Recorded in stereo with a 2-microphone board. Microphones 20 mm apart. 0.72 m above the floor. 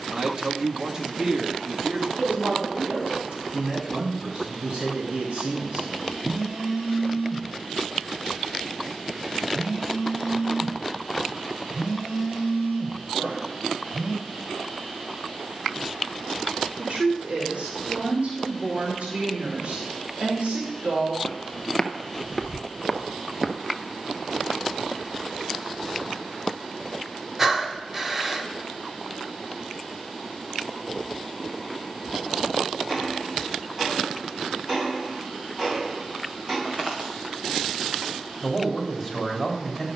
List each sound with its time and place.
0.1 s a man speaking: 35° right (ahead or behind), 1.3 m
2.2 s a woman speaking: 70° right (ahead or behind), 5.5 m
3.5 s a man speaking: 70° right (ahead or behind), 5 m
6.2 s a phone buzzing: 45° right (ahead or behind), 1.5 m
13.1 s a thud: 80° right, 5 m
16.8 s a woman speaking: 70° right (ahead or behind), 2 m
21.2 s footsteps: 30° left (ahead or behind), 1.0 m; by 23.6 s 20° right (ahead or behind), 0.9 m
27.4 s breathing: 15° right (ahead or behind), 1.0 m
32.9 s ticking: 30° right (ahead or behind), 4 m
36.6 s footsteps: 45° right (ahead or behind), 3 m; by 38.1 s 60° right (ahead or behind), 3.5 m
38.4 s a man speaking: 10° right (ahead or behind), 3 m